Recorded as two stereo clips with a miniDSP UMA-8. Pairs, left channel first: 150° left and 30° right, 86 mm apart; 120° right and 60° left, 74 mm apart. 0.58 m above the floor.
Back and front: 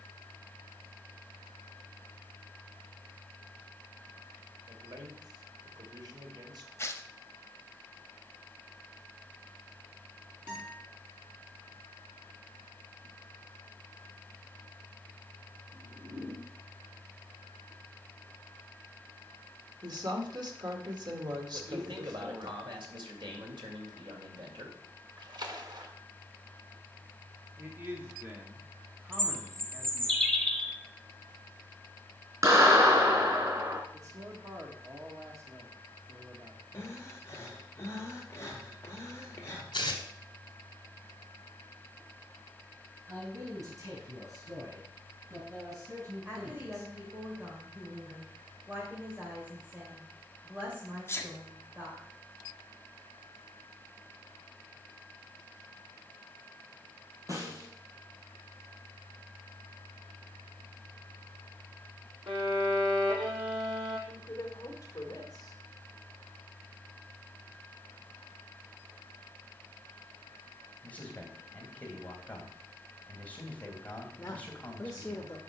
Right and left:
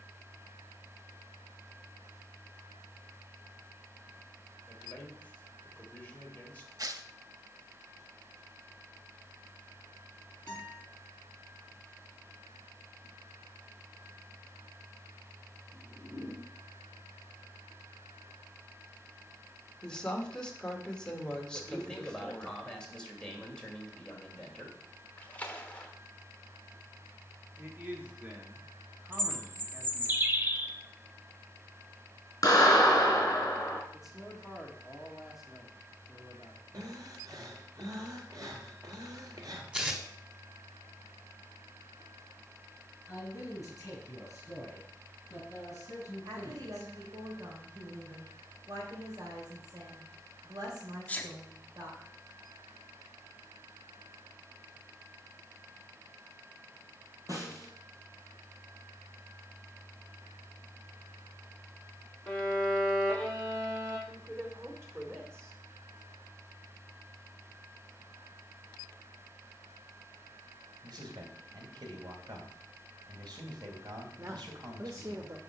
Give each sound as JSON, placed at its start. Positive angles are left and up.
{"t": 4.7, "sound": "a man speaking", "azimuth_deg": -55, "distance_m": 2.5}
{"t": 6.8, "sound": "tearing paper", "azimuth_deg": 95, "distance_m": 0.7}
{"t": 10.5, "sound": "a guitar", "azimuth_deg": -40, "distance_m": 6.0}
{"t": 15.7, "sound": "a whoosh", "azimuth_deg": -65, "distance_m": 5.0}
{"t": 19.8, "sound": "a woman speaking", "azimuth_deg": -45, "distance_m": 1.7}
{"t": 21.5, "sound": "a man speaking", "azimuth_deg": -40, "distance_m": 2.5}
{"t": 25.2, "sound": "a splash", "azimuth_deg": -55, "distance_m": 1.2}
{"t": 27.6, "sound": "a man speaking", "azimuth_deg": 15, "distance_m": 1.4}
{"t": 29.1, "sound": "a bird", "azimuth_deg": 75, "distance_m": 1.1}
{"t": 32.4, "sound": "a clap", "azimuth_deg": -80, "distance_m": 4.0}
{"t": 33.9, "sound": "a man speaking", "azimuth_deg": -20, "distance_m": 1.6}
{"t": 36.7, "sound": "breathing", "azimuth_deg": 95, "distance_m": 2.0}
{"t": 39.7, "sound": "tearing paper", "azimuth_deg": 135, "distance_m": 1.6}
{"t": 43.1, "sound": "a man speaking", "azimuth_deg": -75, "distance_m": 5.5}
{"t": 46.2, "sound": "a woman speaking", "azimuth_deg": 40, "distance_m": 2.5}
{"t": 51.1, "sound": "a sneeze", "azimuth_deg": -175, "distance_m": 1.3}
{"t": 57.3, "sound": "a snare drum", "azimuth_deg": 20, "distance_m": 3.0}
{"t": 62.3, "sound": "a violin", "azimuth_deg": -40, "distance_m": 4.5}
{"t": 64.1, "sound": "a woman speaking", "azimuth_deg": 110, "distance_m": 2.5}
{"t": 70.8, "sound": "a man speaking", "azimuth_deg": 80, "distance_m": 2.5}
{"t": 74.2, "sound": "a man speaking", "azimuth_deg": 100, "distance_m": 1.3}